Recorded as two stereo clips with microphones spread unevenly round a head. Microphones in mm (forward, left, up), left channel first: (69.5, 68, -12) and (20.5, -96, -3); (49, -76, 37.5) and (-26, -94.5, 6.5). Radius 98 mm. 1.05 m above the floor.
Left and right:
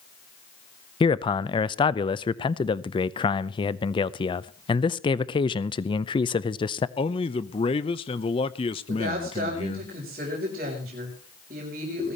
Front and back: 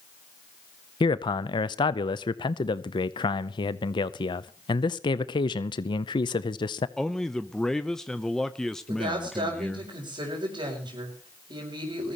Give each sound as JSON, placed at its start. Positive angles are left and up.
{"t": 1.0, "sound": "a man speaking", "azimuth_deg": 35, "distance_m": 0.6}
{"t": 7.0, "sound": "a man speaking", "azimuth_deg": 120, "distance_m": 0.6}
{"t": 8.9, "sound": "a woman speaking", "azimuth_deg": -165, "distance_m": 6.5}